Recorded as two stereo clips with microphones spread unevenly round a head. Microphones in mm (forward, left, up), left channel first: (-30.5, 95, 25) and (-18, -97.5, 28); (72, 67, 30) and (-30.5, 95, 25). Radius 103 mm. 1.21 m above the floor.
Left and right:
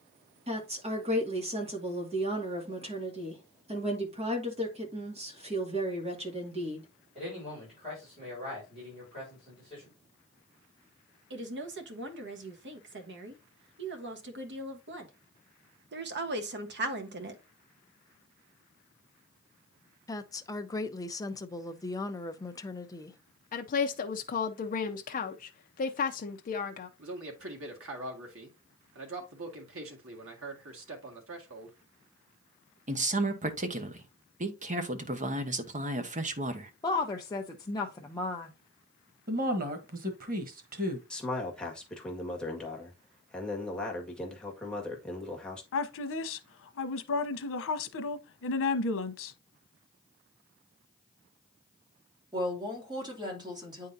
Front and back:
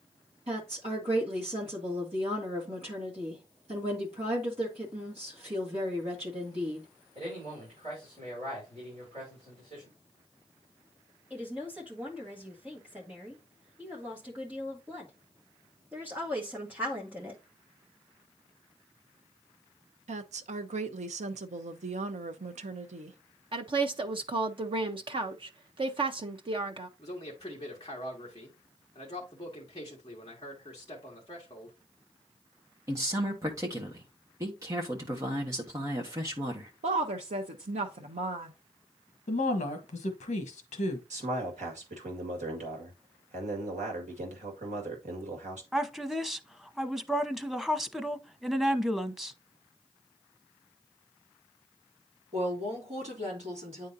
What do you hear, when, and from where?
0.5 s a woman speaking: 145° right, 2 m
7.2 s a man speaking: 140° right, 5.5 m
11.3 s a woman speaking: 115° right, 1.4 m
15.9 s a woman speaking: 115° right, 1.0 m
20.1 s a woman speaking: 165° left, 0.7 m
23.5 s a woman speaking: 135° left, 0.6 m
27.0 s a man speaking: 80° right, 1.9 m
32.9 s a man speaking: 130° right, 1.0 m
36.8 s a woman speaking: 165° left, 0.7 m
39.3 s a woman speaking: 35° right, 1.2 m
41.1 s a man speaking: straight behind, 1.8 m
45.7 s a woman speaking: 80° left, 0.9 m
52.3 s a woman speaking: 155° right, 2.5 m